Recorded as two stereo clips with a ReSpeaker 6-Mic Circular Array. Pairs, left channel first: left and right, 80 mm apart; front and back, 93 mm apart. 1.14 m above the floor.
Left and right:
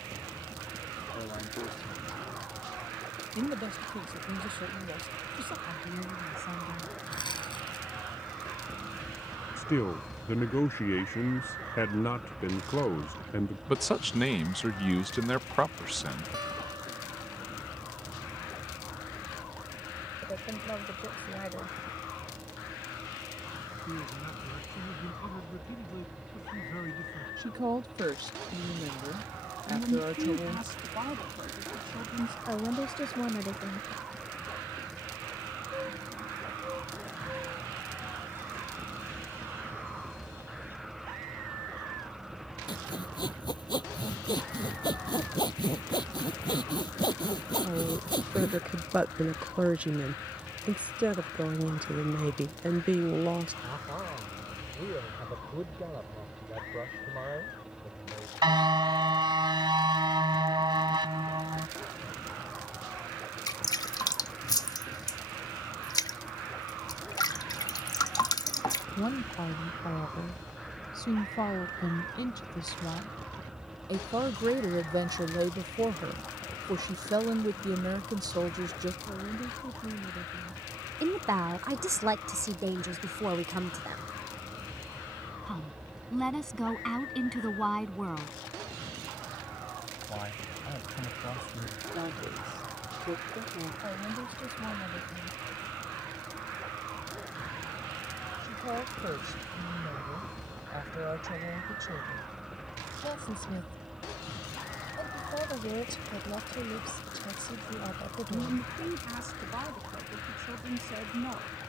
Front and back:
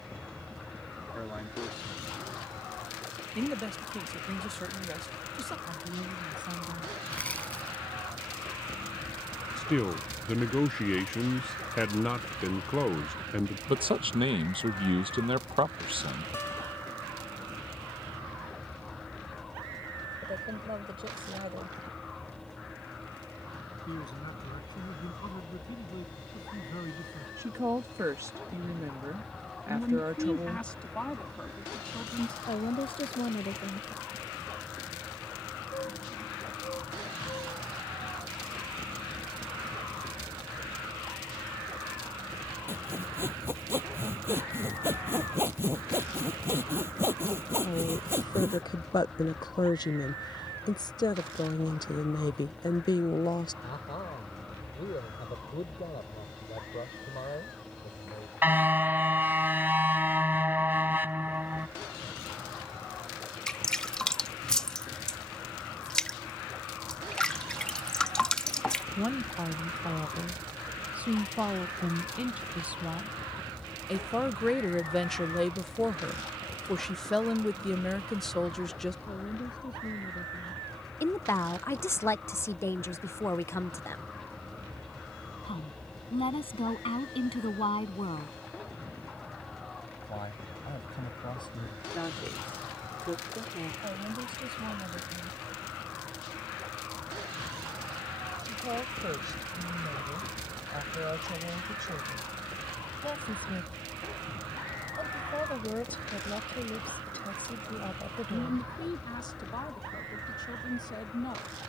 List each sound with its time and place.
1.1 s a man speaking: 80° left
3.4 s a man speaking: 90° right
5.7 s a woman speaking: 145° right
7.1 s crushing: 75° left
9.6 s a man speaking: 80° left
13.7 s a man speaking: straight behind
16.3 s a guitar: 60° right
20.2 s a woman speaking: 160° left
23.9 s a man speaking: 40° left
27.4 s a woman speaking: 120° right
29.7 s a woman speaking: 75° right
32.5 s a woman speaking: 10° left
35.7 s a bird: 30° right
42.7 s sawing: 115° left
47.6 s a woman speaking: 20° right
53.6 s a man speaking: 20° right
58.4 s a car horn: 110° right
63.5 s dripping: 80° left
69.0 s a woman speaking: 110° left
73.9 s a woman speaking: 85° right
79.0 s a woman speaking: 40° left
81.0 s a woman speaking: 50° right
85.5 s a woman speaking: 5° left
90.1 s a man speaking: 30° left
91.9 s a woman speaking: 70° right
93.8 s a woman speaking: 160° right
98.4 s a woman speaking: 135° right
103.0 s a woman speaking: 75° left
108.3 s a woman speaking: 35° right